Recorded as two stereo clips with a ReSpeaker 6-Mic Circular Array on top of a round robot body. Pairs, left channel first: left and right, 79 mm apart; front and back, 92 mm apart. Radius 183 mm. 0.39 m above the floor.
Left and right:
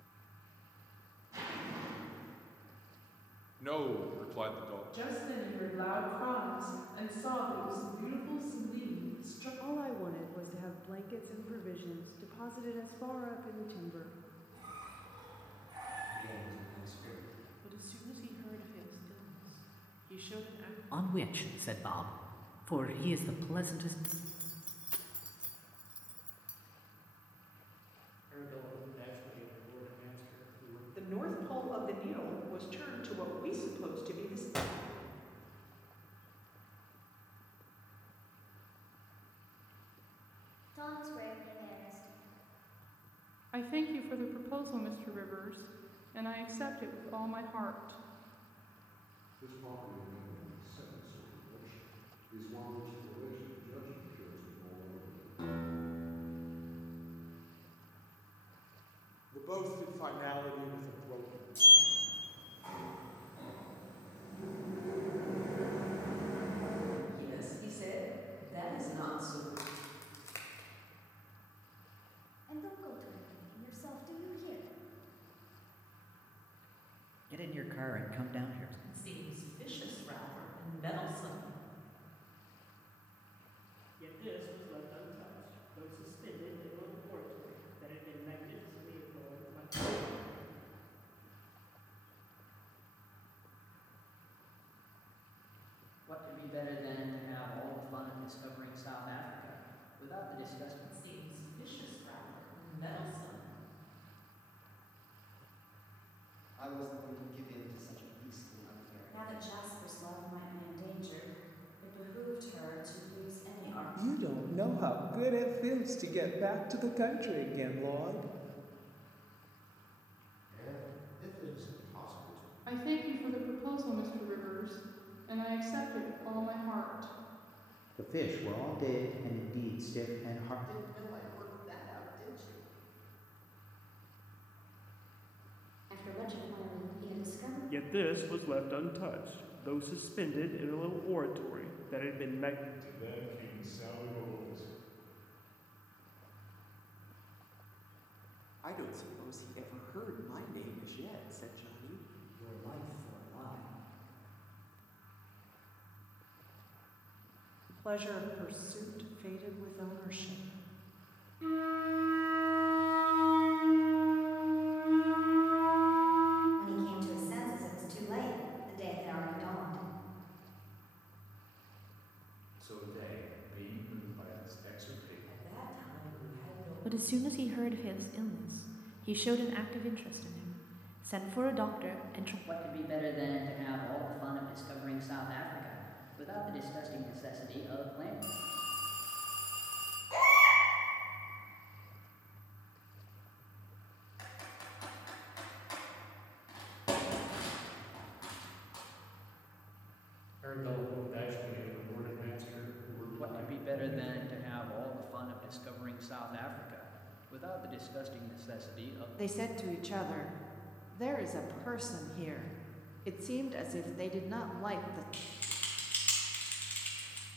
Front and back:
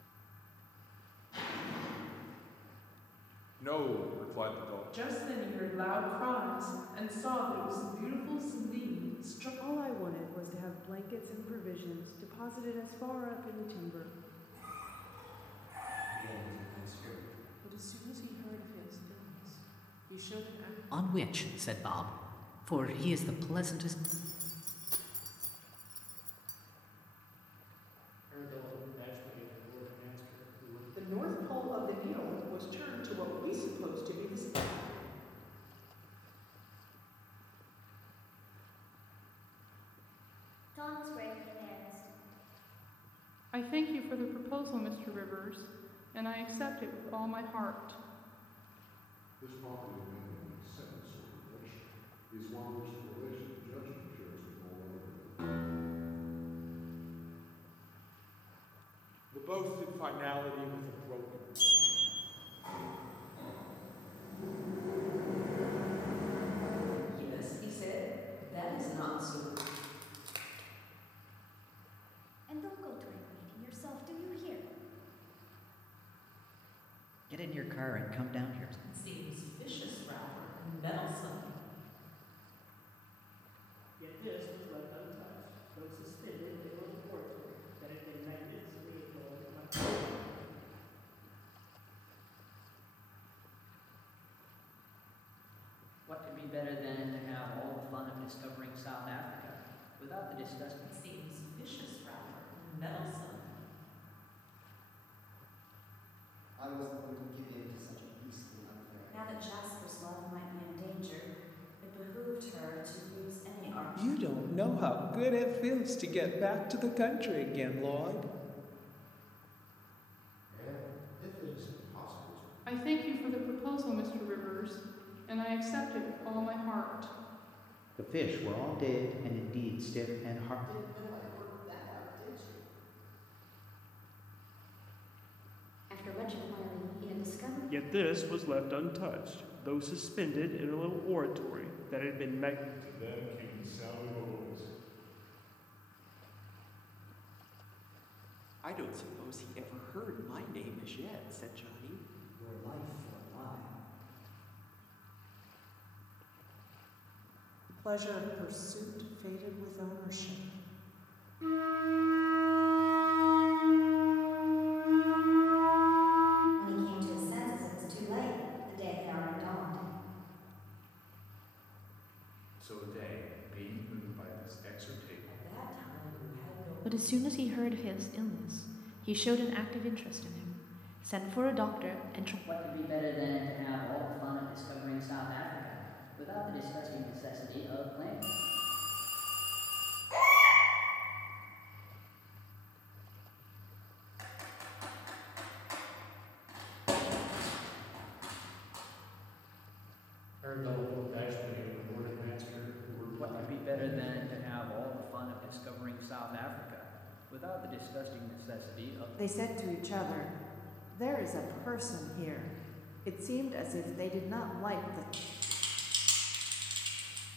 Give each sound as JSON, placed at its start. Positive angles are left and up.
{"t": 1.3, "sound": "a zipper", "azimuth_deg": -40, "distance_m": 2.5}
{"t": 3.6, "sound": "a man speaking", "azimuth_deg": -10, "distance_m": 1.0}
{"t": 4.9, "sound": "a woman speaking", "azimuth_deg": 90, "distance_m": 3.5}
{"t": 9.6, "sound": "a woman speaking", "azimuth_deg": 50, "distance_m": 0.8}
{"t": 14.5, "sound": "a squeak", "azimuth_deg": -120, "distance_m": 1.1}
{"t": 16.1, "sound": "a man speaking", "azimuth_deg": 65, "distance_m": 3.0}
{"t": 17.6, "sound": "a woman speaking", "azimuth_deg": -150, "distance_m": 1.3}
{"t": 20.9, "sound": "a man speaking", "azimuth_deg": 80, "distance_m": 0.8}
{"t": 24.0, "sound": "keys jangling", "azimuth_deg": -160, "distance_m": 0.8}
{"t": 28.3, "sound": "a man speaking", "azimuth_deg": 35, "distance_m": 2.5}
{"t": 30.9, "sound": "a woman speaking", "azimuth_deg": 165, "distance_m": 2.0}
{"t": 34.5, "sound": "a gunshot", "azimuth_deg": 5, "distance_m": 0.6}
{"t": 40.8, "sound": "a woman speaking", "azimuth_deg": 65, "distance_m": 2.0}
{"t": 43.5, "sound": "a woman speaking", "azimuth_deg": -125, "distance_m": 0.8}
{"t": 49.4, "sound": "a man speaking", "azimuth_deg": -65, "distance_m": 1.7}
{"t": 55.4, "sound": "a guitar", "azimuth_deg": 70, "distance_m": 2.0}
{"t": 59.3, "sound": "a man speaking", "azimuth_deg": 110, "distance_m": 1.3}
{"t": 61.5, "sound": "a sliding door", "azimuth_deg": 30, "distance_m": 3.5}
{"t": 67.1, "sound": "a woman speaking", "azimuth_deg": -40, "distance_m": 3.0}
{"t": 69.6, "sound": "a crack", "azimuth_deg": 145, "distance_m": 0.6}
{"t": 72.5, "sound": "a woman speaking", "azimuth_deg": 95, "distance_m": 1.8}
{"t": 77.3, "sound": "a man speaking", "azimuth_deg": -110, "distance_m": 1.0}
{"t": 78.9, "sound": "a woman speaking", "azimuth_deg": 15, "distance_m": 2.5}
{"t": 84.0, "sound": "a man speaking", "azimuth_deg": -150, "distance_m": 1.9}
{"t": 89.7, "sound": "a gunshot", "azimuth_deg": 125, "distance_m": 3.0}
{"t": 96.1, "sound": "a man speaking", "azimuth_deg": 75, "distance_m": 2.0}
{"t": 100.8, "sound": "a woman speaking", "azimuth_deg": 95, "distance_m": 3.5}
{"t": 106.6, "sound": "a man speaking", "azimuth_deg": 170, "distance_m": 3.0}
{"t": 109.1, "sound": "a woman speaking", "azimuth_deg": 75, "distance_m": 3.0}
{"t": 114.0, "sound": "a woman speaking", "azimuth_deg": -90, "distance_m": 1.0}
{"t": 120.5, "sound": "a man speaking", "azimuth_deg": -5, "distance_m": 3.5}
{"t": 122.7, "sound": "a woman speaking", "azimuth_deg": -90, "distance_m": 1.9}
{"t": 128.0, "sound": "a man speaking", "azimuth_deg": 75, "distance_m": 0.9}
{"t": 130.7, "sound": "a woman speaking", "azimuth_deg": 170, "distance_m": 3.0}
{"t": 135.9, "sound": "a woman speaking", "azimuth_deg": -75, "distance_m": 2.0}
{"t": 137.7, "sound": "a man speaking", "azimuth_deg": 115, "distance_m": 0.8}
{"t": 142.7, "sound": "a man speaking", "azimuth_deg": 115, "distance_m": 2.5}
{"t": 148.6, "sound": "a woman speaking", "azimuth_deg": 80, "distance_m": 1.1}
{"t": 152.4, "sound": "a man speaking", "azimuth_deg": 45, "distance_m": 2.5}
{"t": 157.7, "sound": "a woman speaking", "azimuth_deg": -155, "distance_m": 1.2}
{"t": 161.4, "sound": "a flute", "azimuth_deg": -140, "distance_m": 1.7}
{"t": 166.6, "sound": "a woman speaking", "azimuth_deg": 170, "distance_m": 2.5}
{"t": 172.6, "sound": "a man speaking", "azimuth_deg": -70, "distance_m": 2.5}
{"t": 175.3, "sound": "a man speaking", "azimuth_deg": -35, "distance_m": 3.0}
{"t": 176.8, "sound": "a woman speaking", "azimuth_deg": -120, "distance_m": 0.8}
{"t": 182.5, "sound": "a man speaking", "azimuth_deg": 5, "distance_m": 1.5}
{"t": 188.2, "sound": "a phone ringing", "azimuth_deg": 60, "distance_m": 1.9}
{"t": 190.1, "sound": "a baby crying", "azimuth_deg": 60, "distance_m": 3.0}
{"t": 194.2, "sound": "typing on a keyboard", "azimuth_deg": 125, "distance_m": 1.8}
{"t": 200.4, "sound": "a man speaking", "azimuth_deg": 140, "distance_m": 2.5}
{"t": 203.2, "sound": "a man speaking", "azimuth_deg": -160, "distance_m": 1.3}
{"t": 209.2, "sound": "a woman speaking", "azimuth_deg": 15, "distance_m": 0.9}
{"t": 215.1, "sound": "typing on a keyboard", "azimuth_deg": 160, "distance_m": 1.4}